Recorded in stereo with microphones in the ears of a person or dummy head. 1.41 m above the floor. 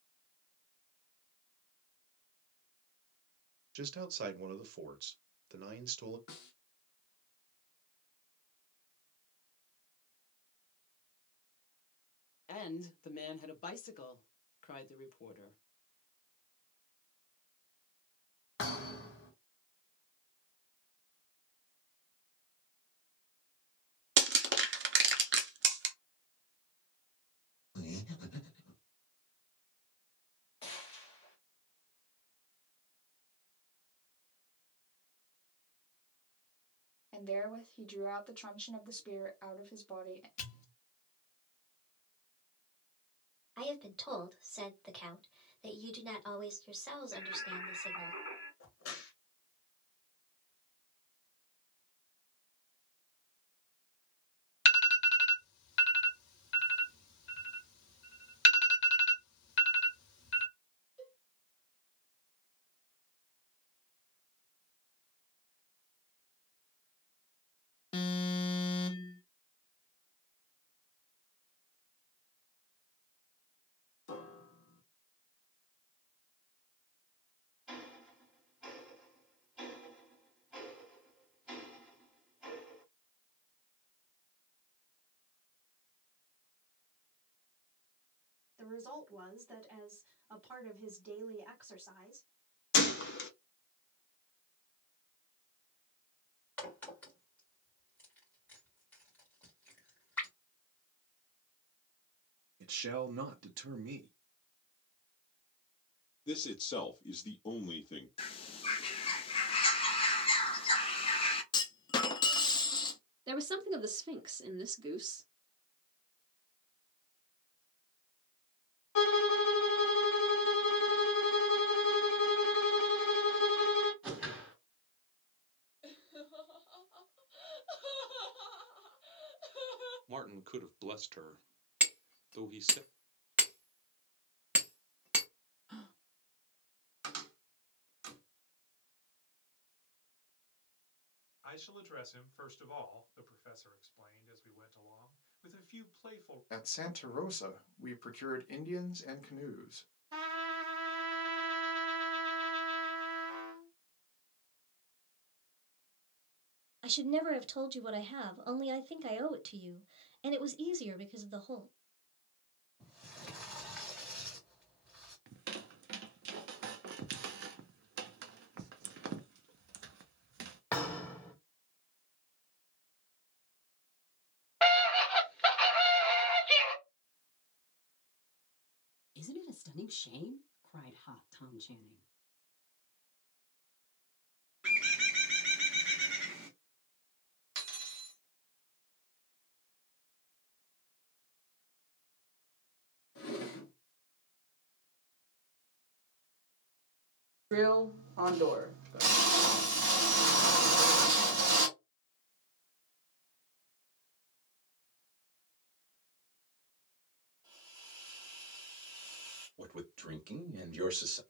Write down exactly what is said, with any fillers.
Just outside one of the forts, the nine stole a And the man had a bicycle, cried the reporter. And therewith he drew out the truncheon of the spirit out of his body. I have been told, said the Count, that you do not always yourselves understand the signal. The result was that as a part of his daily exercise, it shall not deter me. This itself is the only thing. There was something of the Sphinx in this goose. Martin could have blessed her, though he said... I shall address him first of all, the professor explained as we went along, with a few playful... At Santa Rosa, we procured Indians and canoes. I should never have told you what I have, only I think I owe it to you, and it was easier because of the whole. Isn't it a stunning shame? Cried hot Tom Channing. Drill on door. What with drinking and your society.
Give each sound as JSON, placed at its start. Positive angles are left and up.
{"t": 3.8, "sound": "a man speaking", "side_deg": -50, "distance_m": 0.8}
{"t": 6.3, "sound": "a snare drum", "side_deg": 60, "distance_m": 1.1}
{"t": 12.5, "sound": "a woman speaking", "side_deg": 35, "distance_m": 0.7}
{"t": 18.6, "sound": "a thud", "side_deg": 60, "distance_m": 1.8}
{"t": 24.2, "sound": "crushing", "side_deg": -60, "distance_m": 0.6}
{"t": 27.8, "sound": "breathing", "side_deg": 80, "distance_m": 1.4}
{"t": 30.6, "sound": "a gunshot", "side_deg": 30, "distance_m": 1.0}
{"t": 37.1, "sound": "a woman speaking", "side_deg": 5, "distance_m": 1.4}
{"t": 40.4, "sound": "a pop", "side_deg": 45, "distance_m": 0.9}
{"t": 43.6, "sound": "a woman speaking", "side_deg": -5, "distance_m": 1.9}
{"t": 47.1, "sound": "singing", "side_deg": 60, "distance_m": 1.9}
{"t": 48.6, "sound": "a crack", "side_deg": 80, "distance_m": 1.3}
{"t": 54.6, "sound": "an alarm", "side_deg": 70, "distance_m": 1.3}
{"t": 61.0, "sound": "a cowbell", "side_deg": -5, "distance_m": 1.9}
{"t": 67.9, "sound": "an alarm", "side_deg": 35, "distance_m": 0.6}
{"t": 74.1, "sound": "a piano", "side_deg": 60, "distance_m": 1.4}
{"t": 77.7, "sound": "ticking", "side_deg": -5, "distance_m": 2.0}
{"t": 88.6, "sound": "a woman speaking", "side_deg": -10, "distance_m": 1.9}
{"t": 92.7, "sound": "a gunshot", "side_deg": 55, "distance_m": 0.5}
{"t": 96.6, "sound": "a crack", "side_deg": 5, "distance_m": 1.8}
{"t": 102.6, "sound": "a man speaking", "side_deg": -70, "distance_m": 0.7}
{"t": 106.3, "sound": "a man speaking", "side_deg": 30, "distance_m": 0.7}
{"t": 108.2, "sound": "a bird", "side_deg": 30, "distance_m": 0.6}
{"t": 111.5, "sound": "a clunk", "side_deg": 25, "distance_m": 0.5}
{"t": 113.3, "sound": "a woman speaking", "side_deg": -20, "distance_m": 0.6}
{"t": 119.0, "sound": "a violin", "side_deg": 70, "distance_m": 0.8}
{"t": 124.0, "sound": "a whoosh", "side_deg": -5, "distance_m": 2.0}
{"t": 125.8, "sound": "laughter", "side_deg": 15, "distance_m": 1.3}
{"t": 130.1, "sound": "a man speaking", "side_deg": -30, "distance_m": 0.6}
{"t": 131.8, "sound": "hammering", "side_deg": -10, "distance_m": 1.1}
{"t": 135.7, "sound": "a gasp", "side_deg": 0, "distance_m": 1.0}
{"t": 137.0, "sound": "a cupboard door", "side_deg": -85, "distance_m": 1.2}
{"t": 141.4, "sound": "a man speaking", "side_deg": 70, "distance_m": 1.8}
{"t": 146.5, "sound": "a man speaking", "side_deg": 45, "distance_m": 1.3}
{"t": 150.1, "sound": "a trumpet", "side_deg": -25, "distance_m": 1.7}
{"t": 156.8, "sound": "a woman speaking", "side_deg": -30, "distance_m": 0.8}
{"t": 162.8, "sound": "a sliding door", "side_deg": -5, "distance_m": 1.9}
{"t": 165.3, "sound": "a squeak", "side_deg": -60, "distance_m": 0.7}
{"t": 170.7, "sound": "a thud", "side_deg": 15, "distance_m": 1.3}
{"t": 174.6, "sound": "a scream", "side_deg": 0, "distance_m": 1.7}
{"t": 179.2, "sound": "a woman speaking", "side_deg": 75, "distance_m": 1.3}
{"t": 184.6, "sound": "a bird", "side_deg": -10, "distance_m": 1.3}
{"t": 187.6, "sound": "cutlery clinking", "side_deg": -60, "distance_m": 1.3}
{"t": 193.2, "sound": "a drawer", "side_deg": 60, "distance_m": 1.1}
{"t": 197.5, "sound": "a drill", "side_deg": -65, "distance_m": 1.0}
{"t": 207.4, "sound": "a hiss", "side_deg": -20, "distance_m": 1.6}
{"t": 209.6, "sound": "a man speaking", "side_deg": -50, "distance_m": 1.4}